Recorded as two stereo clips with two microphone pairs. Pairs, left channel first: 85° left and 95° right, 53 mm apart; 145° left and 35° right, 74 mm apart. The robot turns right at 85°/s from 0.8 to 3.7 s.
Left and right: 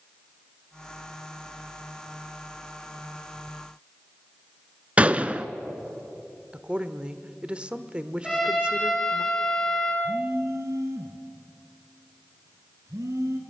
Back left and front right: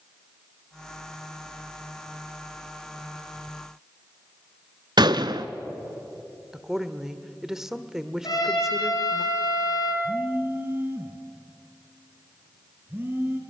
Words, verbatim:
Accordingly, it is something which is considered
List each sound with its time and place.
5.0 s a gunshot: 30° right, 0.7 m
6.5 s a woman speaking: 115° right, 1.1 m
8.2 s a trumpet: 165° left, 5.5 m
10.0 s a phone buzzing: 100° right, 2.5 m